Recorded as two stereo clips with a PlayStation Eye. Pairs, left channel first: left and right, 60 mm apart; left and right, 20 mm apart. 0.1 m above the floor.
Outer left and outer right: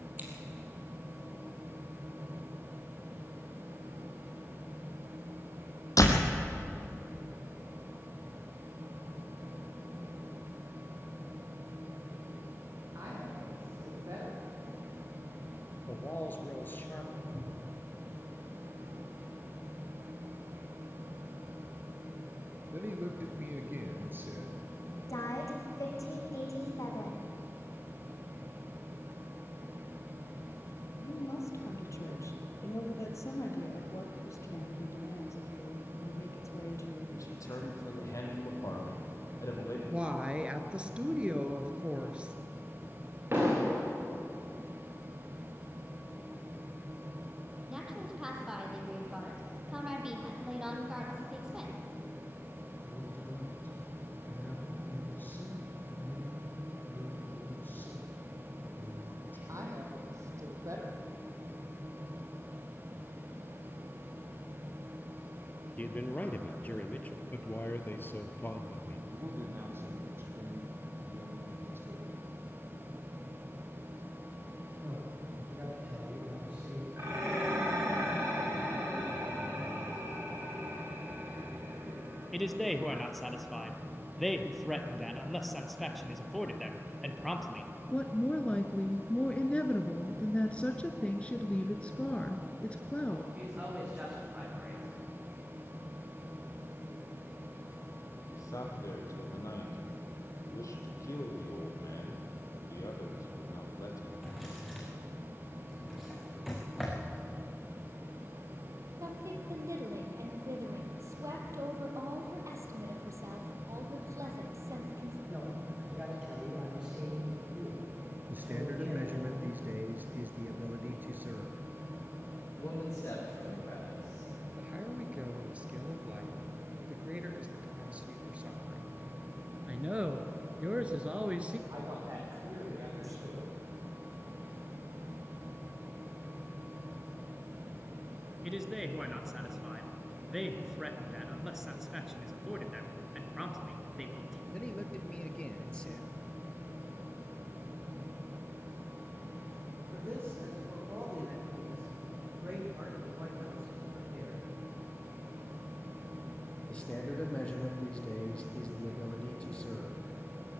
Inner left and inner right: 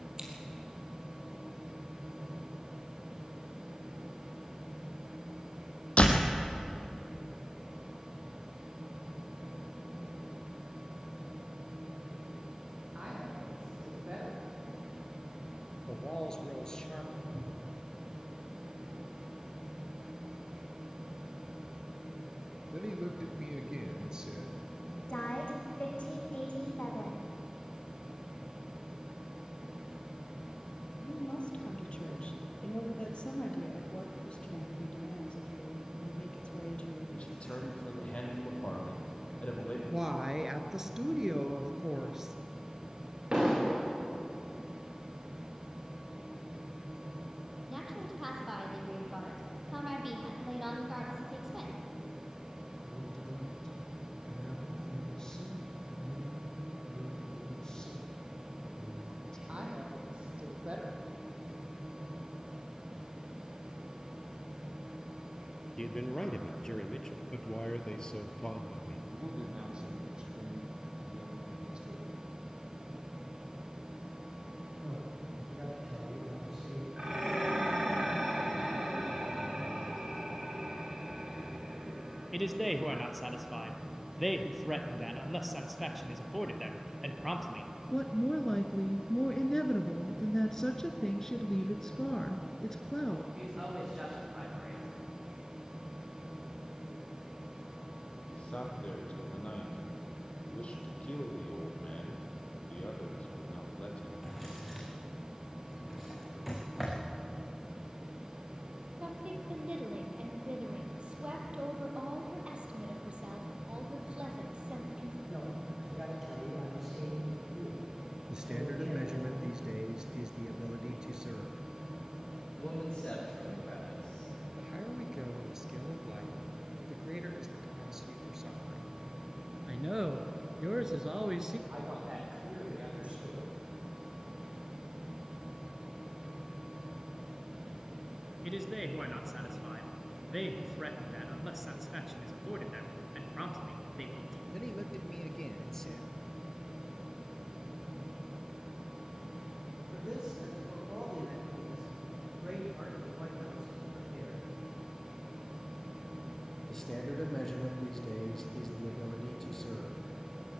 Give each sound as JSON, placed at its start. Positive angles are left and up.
{"t": 0.2, "sound": "scissors", "side_deg": -30, "distance_m": 4.0}
{"t": 6.0, "sound": "a door slam", "side_deg": 70, "distance_m": 2.5}
{"t": 12.9, "sound": "a woman speaking", "side_deg": -70, "distance_m": 9.0}
{"t": 15.9, "sound": "a man speaking", "side_deg": 35, "distance_m": 2.0}
{"t": 17.3, "sound": "a cupboard door", "side_deg": 55, "distance_m": 4.0}
{"t": 22.7, "sound": "a man speaking", "side_deg": -35, "distance_m": 1.9}
{"t": 25.1, "sound": "a woman speaking", "side_deg": 70, "distance_m": 5.0}
{"t": 31.0, "sound": "a woman speaking", "side_deg": 60, "distance_m": 3.0}
{"t": 37.1, "sound": "a man speaking", "side_deg": 65, "distance_m": 4.5}
{"t": 39.9, "sound": "a woman speaking", "side_deg": -20, "distance_m": 1.4}
{"t": 43.3, "sound": "an explosion", "side_deg": -45, "distance_m": 6.0}
{"t": 47.7, "sound": "a woman speaking", "side_deg": -10, "distance_m": 3.5}
{"t": 52.8, "sound": "a man speaking", "side_deg": 35, "distance_m": 5.0}
{"t": 59.5, "sound": "a woman speaking", "side_deg": -60, "distance_m": 3.5}
{"t": 65.8, "sound": "a man speaking", "side_deg": 25, "distance_m": 1.7}
{"t": 67.3, "sound": "a man speaking", "side_deg": 35, "distance_m": 1.6}
{"t": 69.1, "sound": "a man speaking", "side_deg": -45, "distance_m": 4.0}
{"t": 74.8, "sound": "a man speaking", "side_deg": -35, "distance_m": 9.5}
{"t": 77.0, "sound": "dishes clattering", "side_deg": -60, "distance_m": 7.0}
{"t": 82.3, "sound": "a man speaking", "side_deg": 0, "distance_m": 1.8}
{"t": 87.9, "sound": "a woman speaking", "side_deg": 20, "distance_m": 1.1}
{"t": 93.3, "sound": "a woman speaking", "side_deg": -25, "distance_m": 9.0}
{"t": 98.3, "sound": "a man speaking", "side_deg": 65, "distance_m": 3.5}
{"t": 104.2, "sound": "a drawer", "side_deg": 0, "distance_m": 4.5}
{"t": 109.0, "sound": "a woman speaking", "side_deg": -60, "distance_m": 3.0}
{"t": 115.3, "sound": "a man speaking", "side_deg": -15, "distance_m": 8.5}
{"t": 118.3, "sound": "a man speaking", "side_deg": -35, "distance_m": 1.5}
{"t": 122.6, "sound": "a man speaking", "side_deg": 40, "distance_m": 8.0}
{"t": 124.6, "sound": "a man speaking", "side_deg": -25, "distance_m": 2.0}
{"t": 129.7, "sound": "a man speaking", "side_deg": -20, "distance_m": 1.2}
{"t": 131.7, "sound": "a man speaking", "side_deg": -70, "distance_m": 6.0}
{"t": 138.4, "sound": "a man speaking", "side_deg": -5, "distance_m": 1.6}
{"t": 144.5, "sound": "a man speaking", "side_deg": 20, "distance_m": 1.6}
{"t": 149.9, "sound": "a man speaking", "side_deg": -40, "distance_m": 5.5}
{"t": 156.7, "sound": "a man speaking", "side_deg": 20, "distance_m": 3.0}